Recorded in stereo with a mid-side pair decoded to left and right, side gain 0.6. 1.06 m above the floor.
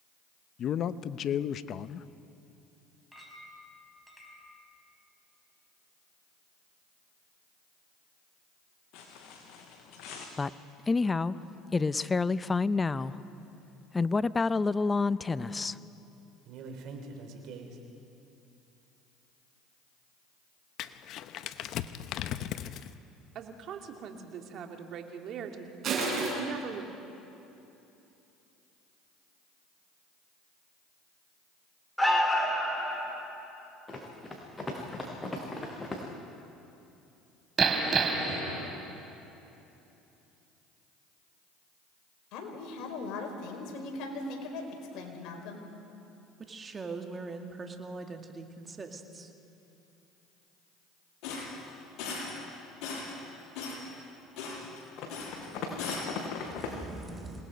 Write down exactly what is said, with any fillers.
You're not the jailer's daughter? But anyhow, it is fairly fine now. And what about a little lawn tennis? He nearly fainted as he gazed. As a consequence of this habit of regularity, he never would. Which shows wherein personal identity consists.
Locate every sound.
0.6 s a man speaking: 50° left, 0.7 m
3.1 s a clink: straight ahead, 5 m
8.9 s footsteps: 65° left, 4.5 m
10.4 s a woman speaking: 20° left, 0.6 m
16.4 s a man speaking: 65° right, 4 m
20.8 s crumpling: 60° left, 0.7 m
23.4 s a woman speaking: 55° right, 2 m
25.8 s crushing: 45° right, 9 m
32.0 s an alarm: 5° left, 5 m
33.9 s running footsteps: 15° left, 5.5 m
37.6 s hammering: 35° right, 3 m
42.3 s a woman speaking: 65° left, 4.5 m
46.4 s a woman speaking: 30° right, 2 m
51.2 s a rattle: 65° left, 9 m
55.0 s running footsteps: 55° left, 5.5 m
56.5 s a crack: 20° right, 3 m